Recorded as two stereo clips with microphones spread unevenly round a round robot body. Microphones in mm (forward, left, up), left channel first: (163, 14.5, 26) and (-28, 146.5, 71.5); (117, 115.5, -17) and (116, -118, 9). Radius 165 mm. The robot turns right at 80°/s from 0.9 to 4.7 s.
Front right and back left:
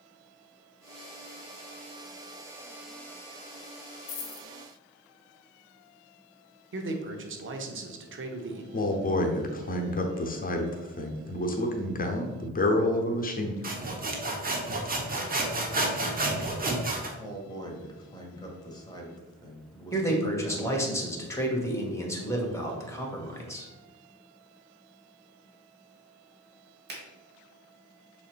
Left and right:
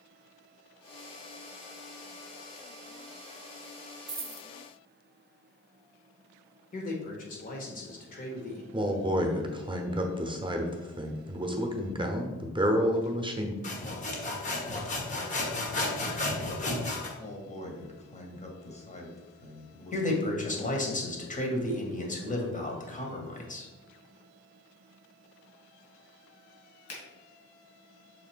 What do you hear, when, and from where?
4.1 s a dropped coin: 45° right, 1.0 m; by 4.5 s 15° right, 1.0 m
6.7 s a man speaking: 125° left, 1.1 m
8.7 s a man speaking: 20° right, 1.0 m
13.6 s sawing: 100° left, 1.3 m
17.2 s a man speaking: 35° left, 1.8 m
19.9 s a man speaking: 40° left, 1.9 m
26.9 s a finger snap: 100° left, 2 m